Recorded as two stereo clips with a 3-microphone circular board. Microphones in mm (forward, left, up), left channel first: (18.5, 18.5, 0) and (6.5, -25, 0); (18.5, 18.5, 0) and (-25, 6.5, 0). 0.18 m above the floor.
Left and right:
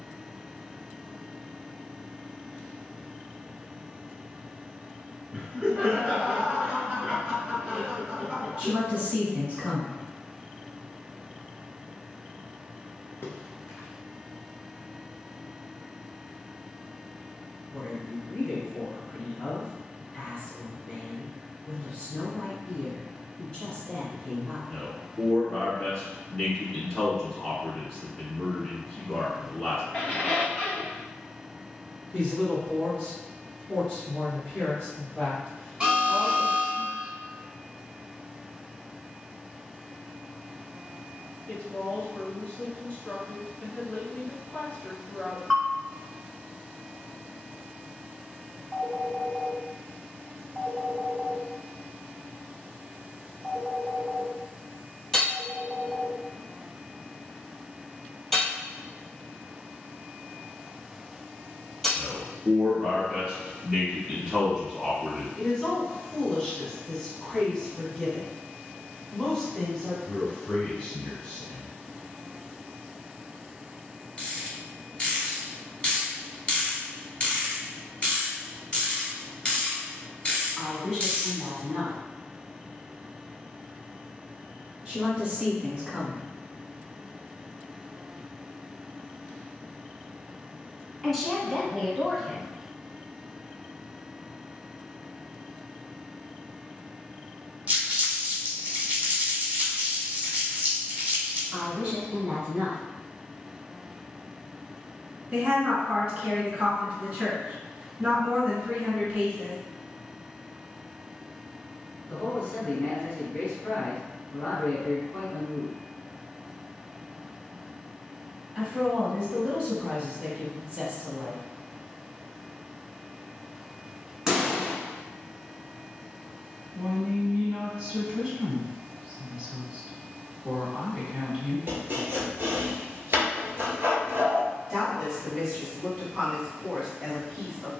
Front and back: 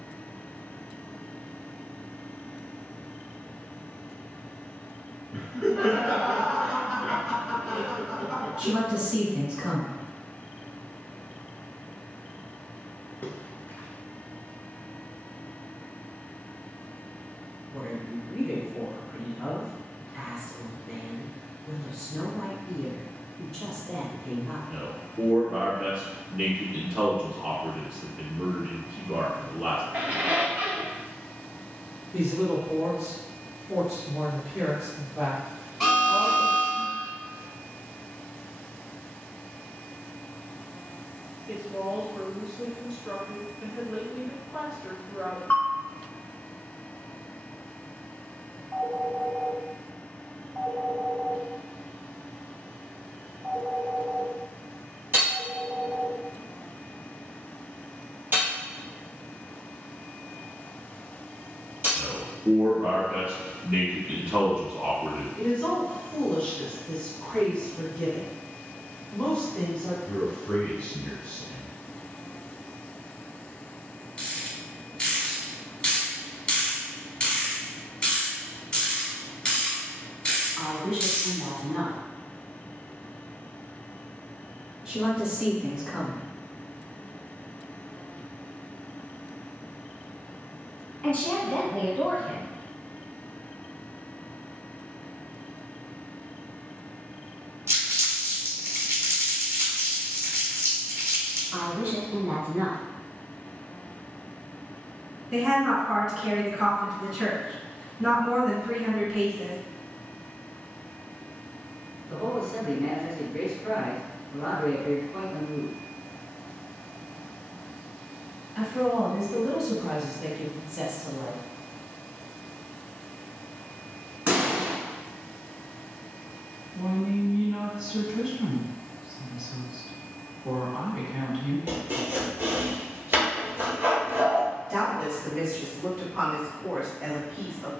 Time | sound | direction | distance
5.3 | laughter | 70° right | 1.0 m
8.6 | a woman speaking | 140° right | 1.3 m
13.2 | a splash | 50° left | 0.6 m
17.7 | a woman speaking | 85° left | 1.4 m
24.7 | a man speaking | 140° left | 1.7 m
29.9 | a squeak | 145° left | 0.8 m
32.1 | a man speaking | 120° left | 1.4 m
35.8 | an alarm | 75° right | 1.4 m
41.5 | a woman speaking | 120° left | 1.8 m
45.5 | a bell | 25° right | 1.1 m
48.7 | a phone ringing | 150° left | 1.9 m
55.1 | hammering | 160° left | 1.8 m
62.0 | a man speaking | 175° right | 1.3 m
65.4 | a woman speaking | 10° left | 1.0 m
70.0 | a man speaking | 20° left | 1.0 m
74.2 | a rattle | 60° left | 1.1 m
80.6 | a woman speaking | 170° right | 1.2 m
84.8 | a woman speaking | 120° right | 1.5 m
91.0 | a woman speaking | 15° right | 1.2 m
97.7 | crumpling | 160° right | 1.2 m
101.5 | a woman speaking | 150° right | 1.2 m
105.3 | a woman speaking | 115° right | 1.2 m
112.1 | a man speaking | 85° left | 1.1 m
118.5 | a woman speaking | 100° right | 1.1 m
124.3 | a pop | straight behind | 0.9 m
126.8 | a woman speaking | 135° right | 1.1 m
131.7 | chopping | 140° right | 1.0 m
134.7 | a woman speaking | 155° right | 1.5 m